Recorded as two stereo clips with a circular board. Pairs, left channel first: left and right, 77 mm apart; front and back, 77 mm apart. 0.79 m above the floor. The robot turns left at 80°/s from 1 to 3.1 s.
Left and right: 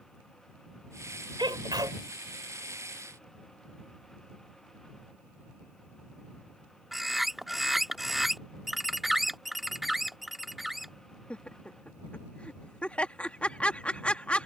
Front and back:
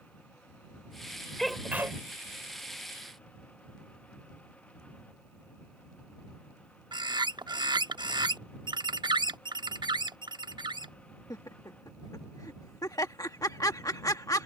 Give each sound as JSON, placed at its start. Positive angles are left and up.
{"t": 1.4, "sound": "a sneeze", "azimuth_deg": -85}
{"t": 6.9, "sound": "a bird", "azimuth_deg": -175}
{"t": 11.3, "sound": "laughter", "azimuth_deg": 20}